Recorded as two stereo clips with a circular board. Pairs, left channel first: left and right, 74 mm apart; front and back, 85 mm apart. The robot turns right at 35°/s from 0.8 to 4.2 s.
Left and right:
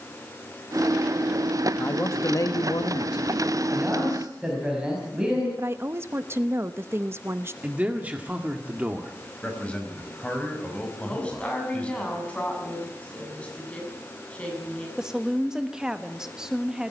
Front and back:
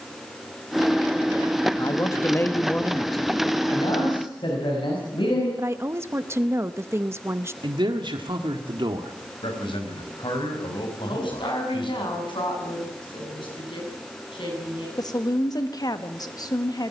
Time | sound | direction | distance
1.8 | a man speaking | 40° left | 1.2 m
3.7 | a man speaking | 30° right | 5 m
5.6 | a woman speaking | 135° right | 0.9 m
7.6 | a man speaking | 160° right | 1.7 m
9.4 | a man speaking | 15° left | 5.5 m
11.1 | a woman speaking | 15° left | 7 m
15.0 | a woman speaking | 10° right | 1.4 m